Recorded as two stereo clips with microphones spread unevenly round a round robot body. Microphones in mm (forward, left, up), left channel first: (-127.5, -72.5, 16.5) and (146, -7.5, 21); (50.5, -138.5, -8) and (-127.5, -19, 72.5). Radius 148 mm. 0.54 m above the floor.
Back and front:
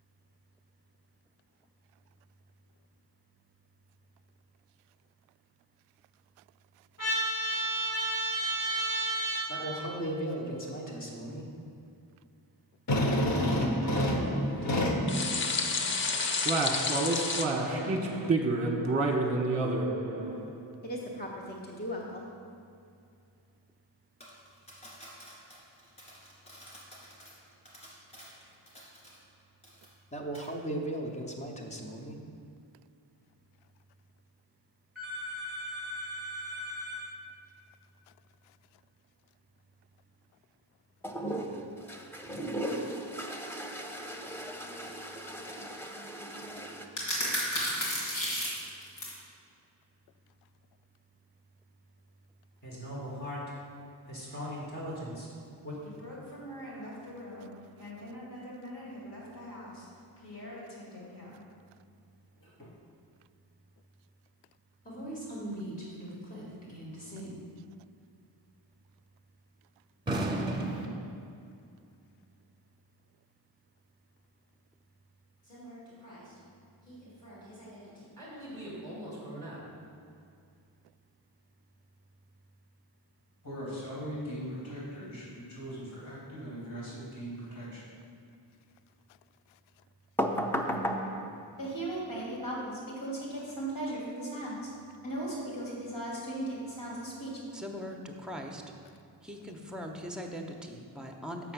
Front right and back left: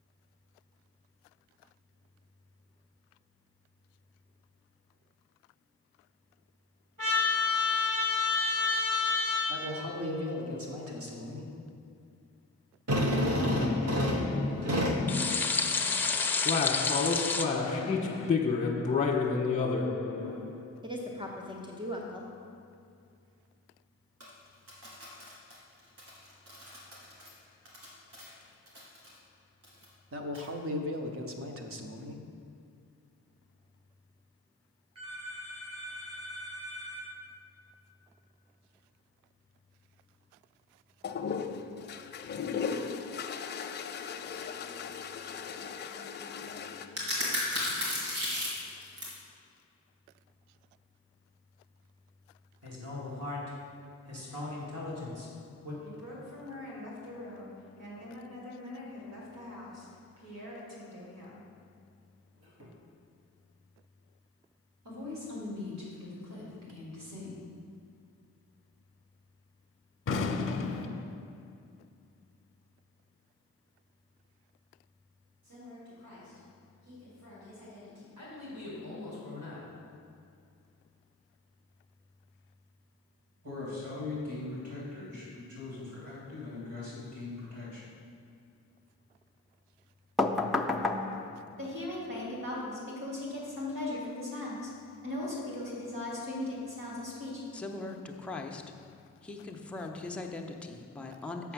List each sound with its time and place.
7.0 s a trumpet: 150° left, 2.5 m
9.5 s a man speaking: 150° left, 1.5 m
12.9 s a drill: 165° left, 1.0 m
15.1 s frying: 115° right, 0.7 m
16.4 s a man speaking: 20° right, 1.0 m
20.8 s a woman speaking: 130° right, 0.8 m
24.2 s a dropped coin: 125° left, 1.5 m
30.1 s a man speaking: 145° left, 0.8 m
35.0 s a phone ringing: 100° left, 2.5 m
41.0 s a toilet flushing: 85° right, 0.6 m
47.0 s a crack: 160° left, 2.5 m
52.6 s a man speaking: 145° left, 2 m
55.8 s a woman speaking: 155° left, 2.5 m
62.4 s a squeak: 140° left, 2.0 m
64.8 s a woman speaking: 130° left, 2.5 m
70.1 s an explosion: 60° right, 1.1 m
75.4 s a woman speaking: 120° left, 3 m
78.2 s a man speaking: 115° left, 2.5 m
83.4 s a man speaking: 165° left, 3.5 m
90.2 s knocking: 90° right, 0.6 m
91.6 s a woman speaking: straight behind, 2.5 m
97.5 s a woman speaking: 75° right, 0.7 m